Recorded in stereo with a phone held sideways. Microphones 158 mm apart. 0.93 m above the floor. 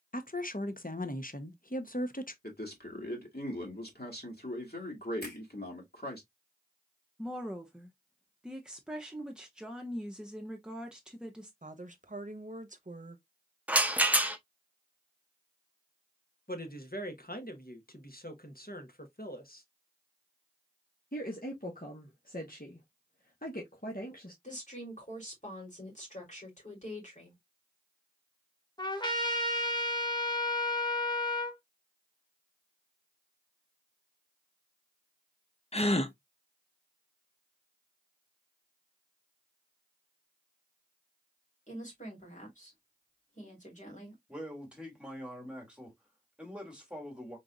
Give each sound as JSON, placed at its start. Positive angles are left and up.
{"t": 0.1, "sound": "a woman speaking", "side_deg": 60, "distance_m": 0.7}
{"t": 2.4, "sound": "a man speaking", "side_deg": 75, "distance_m": 1.8}
{"t": 5.2, "sound": "a finger snap", "side_deg": 75, "distance_m": 2.5}
{"t": 7.2, "sound": "a woman speaking", "side_deg": -5, "distance_m": 0.7}
{"t": 11.6, "sound": "a woman speaking", "side_deg": -50, "distance_m": 0.8}
{"t": 13.7, "sound": "a rattle", "side_deg": -10, "distance_m": 0.6}
{"t": 16.5, "sound": "a woman speaking", "side_deg": 65, "distance_m": 1.1}
{"t": 21.1, "sound": "a woman speaking", "side_deg": 65, "distance_m": 1.2}
{"t": 24.4, "sound": "a woman speaking", "side_deg": 50, "distance_m": 3.0}
{"t": 28.8, "sound": "a trumpet", "side_deg": 25, "distance_m": 0.8}
{"t": 35.7, "sound": "a gasp", "side_deg": 40, "distance_m": 0.5}
{"t": 41.7, "sound": "a woman speaking", "side_deg": 50, "distance_m": 2.5}
{"t": 44.3, "sound": "a man speaking", "side_deg": -5, "distance_m": 2.0}